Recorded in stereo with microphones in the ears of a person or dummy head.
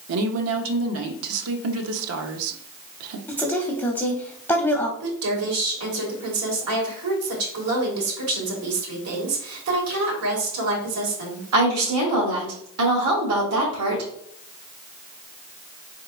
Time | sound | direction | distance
0.1 | a woman speaking | 75° right (ahead or behind) | 0.8 m
3.3 | a woman speaking | 10° left (ahead or behind) | 0.8 m
5.0 | a woman speaking | 85° right | 2 m
11.5 | a woman speaking | 85° right | 1.2 m